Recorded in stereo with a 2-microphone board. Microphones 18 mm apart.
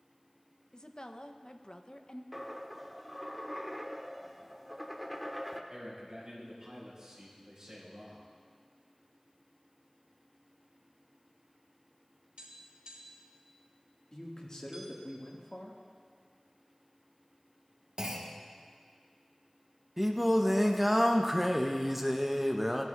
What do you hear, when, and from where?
0.7 s a woman speaking: 60° left (ahead or behind), 0.6 m
2.3 s a dropped coin: 5° left (ahead or behind), 0.7 m
5.7 s a man speaking: 40° right (ahead or behind), 4 m
12.4 s tapping: 65° right (ahead or behind), 3.5 m
14.1 s a man speaking: 50° left (ahead or behind), 1.6 m
18.0 s a clunk: 45° right (ahead or behind), 1.2 m
20.0 s singing: 15° right (ahead or behind), 0.6 m